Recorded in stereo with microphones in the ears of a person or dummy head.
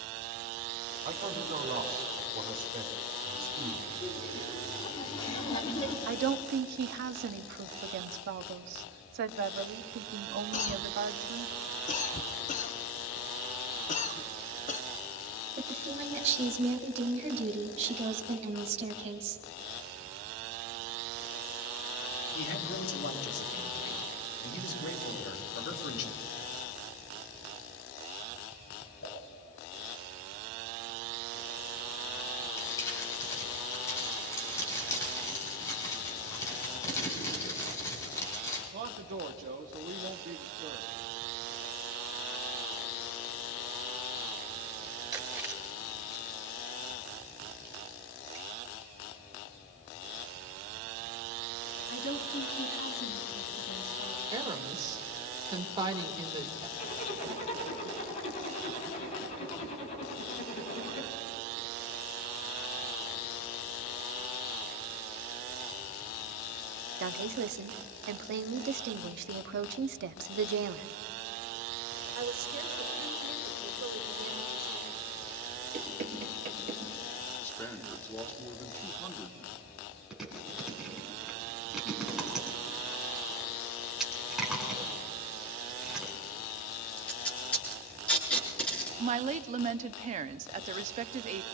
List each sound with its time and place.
1.1 s a man speaking: 50° right (ahead or behind), 2.5 m
3.9 s laughter: 25° left (ahead or behind), 4 m
6.1 s a woman speaking: 55° right (ahead or behind), 0.7 m
10.5 s a cough: 35° left (ahead or behind), 0.7 m
15.6 s a woman speaking: 35° right (ahead or behind), 1.8 m
22.3 s a man speaking: 70° left (ahead or behind), 3 m
29.0 s a pop: 75° left (ahead or behind), 4 m
32.6 s crumpling: 20° left (ahead or behind), 4.5 m
38.7 s a man speaking: 50° right (ahead or behind), 0.9 m
45.1 s chewing: 20° right (ahead or behind), 1.6 m
51.9 s a woman speaking: 65° left (ahead or behind), 2.5 m
54.3 s a woman speaking: 25° right (ahead or behind), 1.7 m
56.8 s a zipper: 35° left (ahead or behind), 6.5 m
67.0 s a woman speaking: 60° right (ahead or behind), 0.7 m
72.2 s a woman speaking: 80° right, 1.9 m
75.7 s knocking: 50° right (ahead or behind), 3 m
77.4 s a man speaking: 10° left (ahead or behind), 1.2 m
80.1 s chewing: centre (ahead or behind), 4 m
87.0 s tape being pulled: 5° left (ahead or behind), 4 m
89.0 s a woman speaking: 35° right (ahead or behind), 0.5 m